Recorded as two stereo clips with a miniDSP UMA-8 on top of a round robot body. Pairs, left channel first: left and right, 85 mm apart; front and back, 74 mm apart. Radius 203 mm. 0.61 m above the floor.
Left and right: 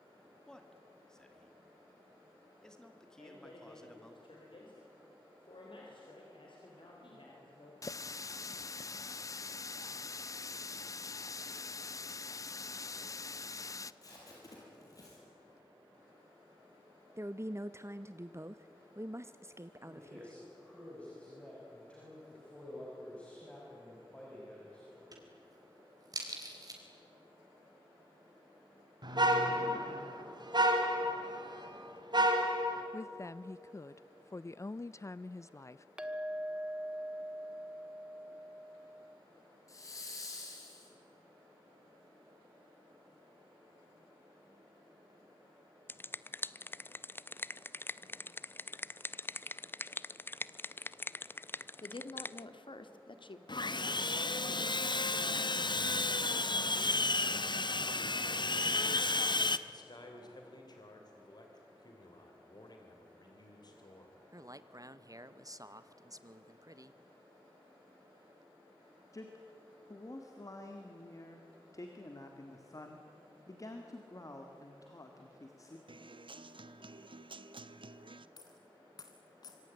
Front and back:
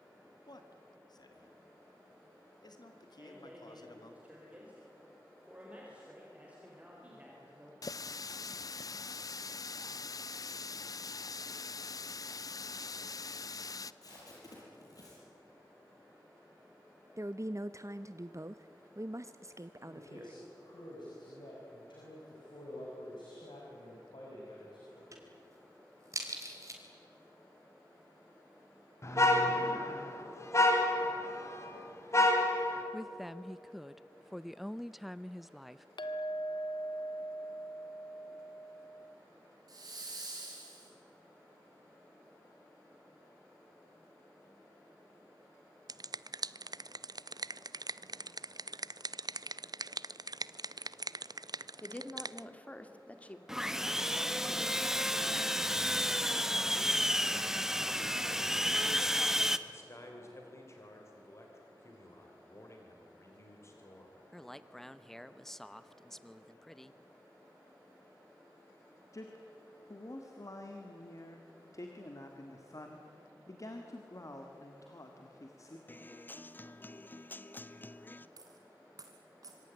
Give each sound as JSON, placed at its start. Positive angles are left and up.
{"t": 0.5, "sound": "a man speaking", "azimuth_deg": 5, "distance_m": 2.0}
{"t": 3.2, "sound": "a man speaking", "azimuth_deg": 105, "distance_m": 4.0}
{"t": 7.8, "sound": "a running tap", "azimuth_deg": 35, "distance_m": 0.5}
{"t": 14.0, "sound": "tape being pulled", "azimuth_deg": 40, "distance_m": 7.0}
{"t": 17.2, "sound": "a woman speaking", "azimuth_deg": -145, "distance_m": 0.9}
{"t": 19.9, "sound": "a man speaking", "azimuth_deg": 15, "distance_m": 5.5}
{"t": 25.1, "sound": "a crack", "azimuth_deg": -135, "distance_m": 4.0}
{"t": 29.0, "sound": "a car horn", "azimuth_deg": -55, "distance_m": 2.5}
{"t": 32.9, "sound": "a woman speaking", "azimuth_deg": 95, "distance_m": 0.6}
{"t": 36.0, "sound": "a clink", "azimuth_deg": -10, "distance_m": 1.2}
{"t": 39.7, "sound": "a hiss", "azimuth_deg": 140, "distance_m": 4.0}
{"t": 45.9, "sound": "a finger snap", "azimuth_deg": 155, "distance_m": 0.6}
{"t": 51.8, "sound": "a woman speaking", "azimuth_deg": 70, "distance_m": 1.7}
{"t": 53.5, "sound": "sawing", "azimuth_deg": 95, "distance_m": 1.1}
{"t": 59.7, "sound": "a man speaking", "azimuth_deg": 50, "distance_m": 3.0}
{"t": 64.3, "sound": "a man speaking", "azimuth_deg": -85, "distance_m": 1.3}
{"t": 69.1, "sound": "a man speaking", "azimuth_deg": 40, "distance_m": 2.0}
{"t": 75.9, "sound": "a guitar", "azimuth_deg": -65, "distance_m": 0.7}
{"t": 78.4, "sound": "a dropped coin", "azimuth_deg": 135, "distance_m": 0.9}